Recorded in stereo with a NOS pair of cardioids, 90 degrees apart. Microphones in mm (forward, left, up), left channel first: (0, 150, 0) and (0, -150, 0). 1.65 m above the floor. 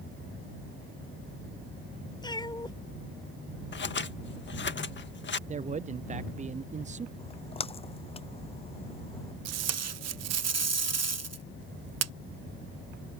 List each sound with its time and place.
2.2 s a cat meowing: 15° left
3.7 s scissors: 40° left
5.5 s a man speaking: 25° right
7.2 s a splash: 20° left
9.4 s tape being pulled: 65° right